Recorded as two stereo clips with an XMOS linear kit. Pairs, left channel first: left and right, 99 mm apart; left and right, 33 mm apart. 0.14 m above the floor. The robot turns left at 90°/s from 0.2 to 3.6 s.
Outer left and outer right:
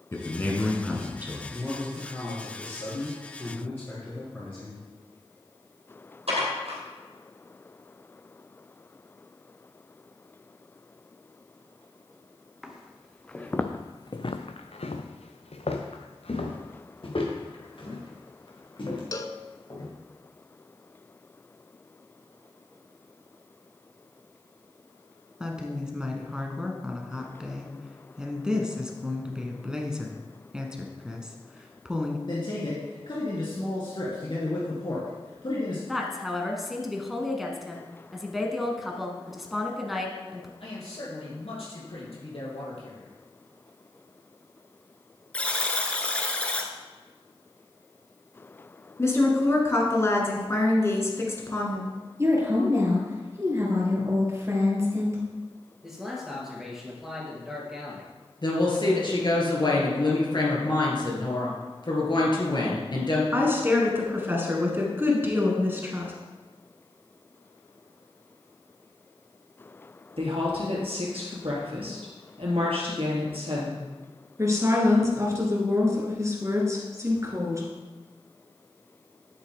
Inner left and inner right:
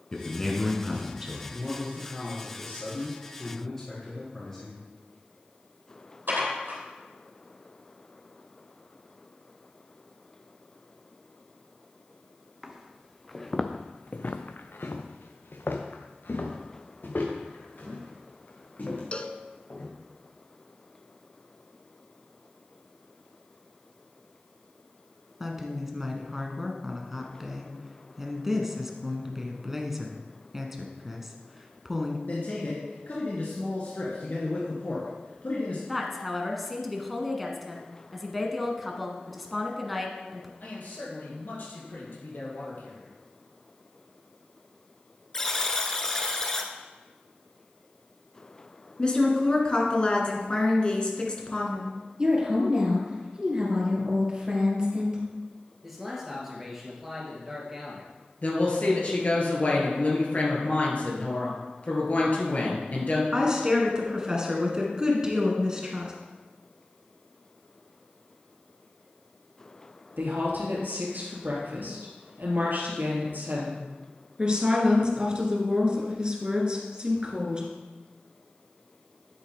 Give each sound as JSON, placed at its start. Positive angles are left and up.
{"t": 0.1, "sound": "a man speaking", "azimuth_deg": 60, "distance_m": 1.5}
{"t": 1.5, "sound": "a man speaking", "azimuth_deg": -150, "distance_m": 3.0}
{"t": 6.3, "sound": "dishes clattering", "side_deg": -75, "distance_m": 3.0}
{"t": 12.6, "sound": "footsteps", "side_deg": -5, "distance_m": 1.3}
{"t": 19.1, "sound": "a cowbell", "side_deg": 35, "distance_m": 0.5}
{"t": 25.4, "sound": "a woman speaking", "side_deg": -10, "distance_m": 1.1}
{"t": 32.3, "sound": "a man speaking", "side_deg": 50, "distance_m": 2.0}
{"t": 35.9, "sound": "a woman speaking", "side_deg": 0, "distance_m": 1.1}
{"t": 40.6, "sound": "a man speaking", "side_deg": 65, "distance_m": 4.0}
{"t": 45.3, "sound": "a buzzer", "side_deg": 15, "distance_m": 1.1}
{"t": 49.0, "sound": "a woman speaking", "side_deg": 25, "distance_m": 1.7}
{"t": 52.2, "sound": "a woman speaking", "side_deg": -25, "distance_m": 3.0}
{"t": 55.8, "sound": "a man speaking", "side_deg": -5, "distance_m": 3.0}
{"t": 58.4, "sound": "a woman speaking", "side_deg": 45, "distance_m": 2.5}
{"t": 63.3, "sound": "a woman speaking", "side_deg": -20, "distance_m": 1.7}
{"t": 70.2, "sound": "a woman speaking", "side_deg": -65, "distance_m": 3.0}
{"t": 74.4, "sound": "a woman speaking", "side_deg": -30, "distance_m": 1.9}